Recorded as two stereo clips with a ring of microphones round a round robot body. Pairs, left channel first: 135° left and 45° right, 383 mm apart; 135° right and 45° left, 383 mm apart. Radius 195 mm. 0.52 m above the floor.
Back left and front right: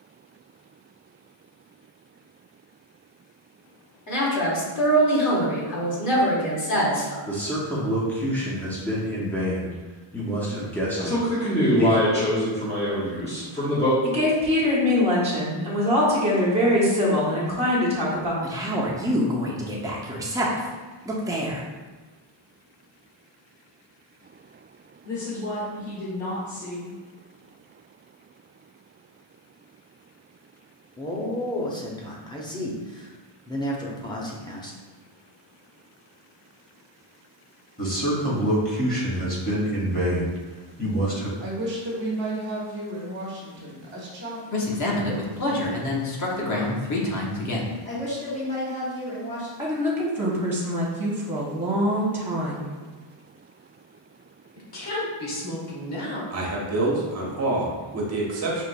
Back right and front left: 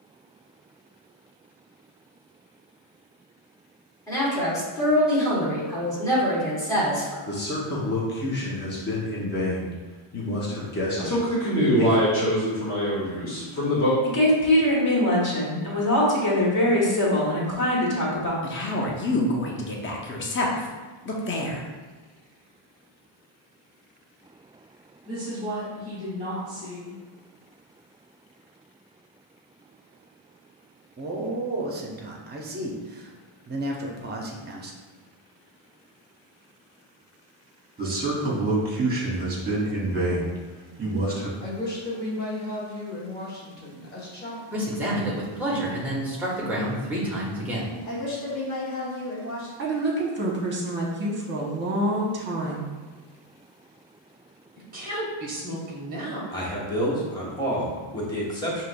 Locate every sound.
4.1 s a man speaking: 145° left, 1.9 m
7.3 s a man speaking: 145° right, 0.9 m
11.0 s a man speaking: 165° right, 1.3 m
14.0 s a woman speaking: 115° right, 1.4 m
18.4 s a woman speaking: 115° right, 0.7 m
25.1 s a woman speaking: 110° left, 1.6 m
31.0 s a man speaking: 70° left, 0.7 m
37.8 s a man speaking: 90° left, 1.4 m
41.4 s a woman speaking: 85° right, 1.4 m
44.5 s a man speaking: 130° left, 1.1 m
47.9 s a woman speaking: 160° right, 1.5 m
49.6 s a woman speaking: 35° left, 1.0 m
54.6 s a woman speaking: 115° left, 1.7 m
56.3 s a man speaking: 60° right, 1.1 m